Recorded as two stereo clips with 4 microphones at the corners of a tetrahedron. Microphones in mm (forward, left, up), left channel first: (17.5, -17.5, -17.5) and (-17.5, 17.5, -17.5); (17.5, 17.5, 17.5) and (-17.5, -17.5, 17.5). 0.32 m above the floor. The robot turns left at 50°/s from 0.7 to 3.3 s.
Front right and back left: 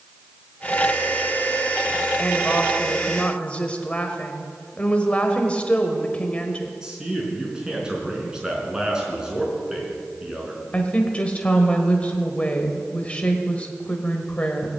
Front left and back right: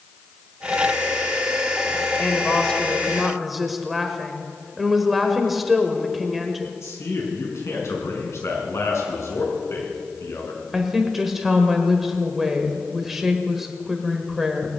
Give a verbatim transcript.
Aunt Austria could not resist laughing, and was laughing still when the king entered. "See if you can't arrange that last resort thing," the other. "I think just how my lips will wave with shapeless, quivering prayer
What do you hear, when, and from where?
2.2 s a woman speaking: 5° left, 1.3 m; by 6.7 s 50° right, 1.3 m
6.8 s a man speaking: 60° left, 4.5 m
10.7 s a woman speaking: 60° right, 1.4 m